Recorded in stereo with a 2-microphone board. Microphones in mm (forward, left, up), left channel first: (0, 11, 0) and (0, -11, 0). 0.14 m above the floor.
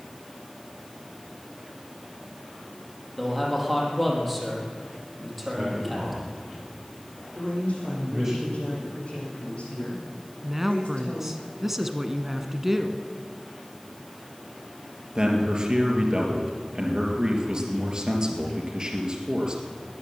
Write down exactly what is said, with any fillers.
They'll have a hot run, sir, returned the captain. Arrange financial projectors here. Now, Prince, this is what you have to do. Then her fear redoubled, and her grief was the more sensible because she was forced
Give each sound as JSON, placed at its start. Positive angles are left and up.
{"t": 3.2, "sound": "a man speaking", "side_deg": 5, "distance_m": 4.0}
{"t": 5.6, "sound": "a man speaking", "side_deg": -20, "distance_m": 7.5}
{"t": 7.3, "sound": "a woman speaking", "side_deg": 65, "distance_m": 6.5}
{"t": 10.4, "sound": "a woman speaking", "side_deg": -15, "distance_m": 1.1}
{"t": 15.2, "sound": "a man speaking", "side_deg": -30, "distance_m": 2.5}